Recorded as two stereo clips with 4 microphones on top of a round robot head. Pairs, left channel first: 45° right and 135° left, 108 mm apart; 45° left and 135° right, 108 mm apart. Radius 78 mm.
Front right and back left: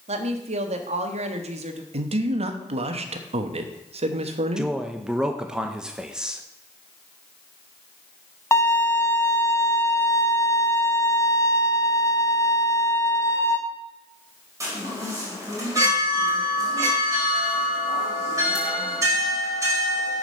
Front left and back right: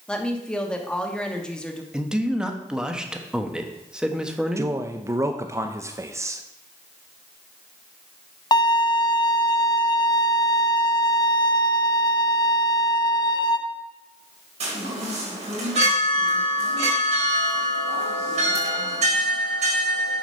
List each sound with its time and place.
0.1 s a woman speaking: 125° left, 1.3 m
1.9 s a man speaking: 140° left, 1.1 m
4.6 s a man speaking: 150° right, 0.8 m
8.5 s a violin: 10° left, 1.0 m
14.6 s a chime: 160° right, 5 m